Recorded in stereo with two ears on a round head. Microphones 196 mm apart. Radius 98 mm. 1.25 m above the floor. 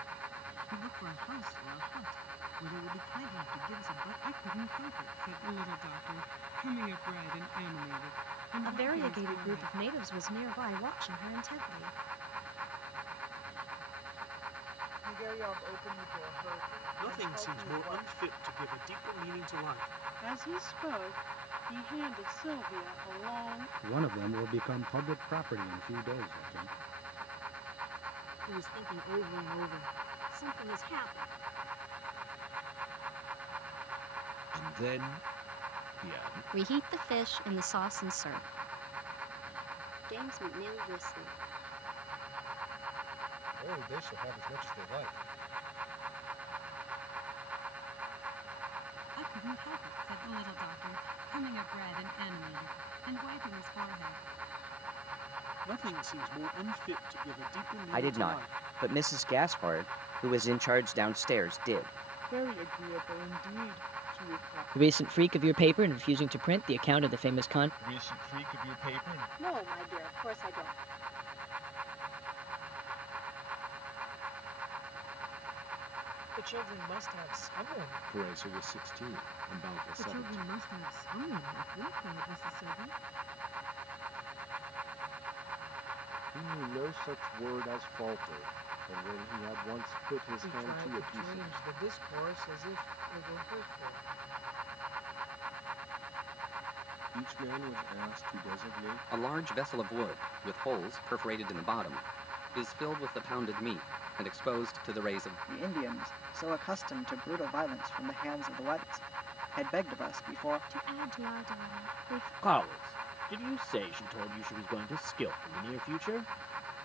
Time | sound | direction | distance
0.7 | a man speaking | 60° right (ahead or behind) | ?
4.2 | a woman speaking | 45° right (ahead or behind) | ?
8.7 | a woman speaking | 80° right | ?
15.0 | a woman speaking | 15° right (ahead or behind) | ?
17.0 | a man speaking | 80° right | ?
20.2 | a woman speaking | 5° right (ahead or behind) | ?
23.8 | a man speaking | 60° right (ahead or behind) | ?
28.5 | a woman speaking | 80° right | ?
34.5 | a man speaking | 45° right (ahead or behind) | ?
36.5 | a woman speaking | 70° right (ahead or behind) | ?
40.1 | a woman speaking | 40° right (ahead or behind) | ?
43.6 | a man speaking | 35° right (ahead or behind) | ?
49.2 | a woman speaking | 80° right | ?
55.6 | a man speaking | 25° right (ahead or behind) | ?
57.9 | a man speaking | 15° right (ahead or behind) | ?
62.3 | a woman speaking | 25° right (ahead or behind) | ?
64.8 | a man speaking | 30° right (ahead or behind) | ?
67.8 | a man speaking | 35° right (ahead or behind) | ?
69.4 | a woman speaking | 5° left (ahead or behind) | ?
76.4 | a woman speaking | 35° right (ahead or behind) | ?
78.1 | a man speaking | 25° right (ahead or behind) | ?
80.0 | a woman speaking | 60° right (ahead or behind) | ?
86.3 | a man speaking | 20° right (ahead or behind) | ?
90.4 | a man speaking | 75° right (ahead or behind) | ?
97.1 | a man speaking | 65° right (ahead or behind) | ?
99.1 | a man speaking | centre (ahead or behind) | ?
105.5 | a man speaking | 5° left (ahead or behind) | ?
110.7 | a woman speaking | 70° right (ahead or behind) | ?
112.4 | a man speaking | 5° left (ahead or behind) | ?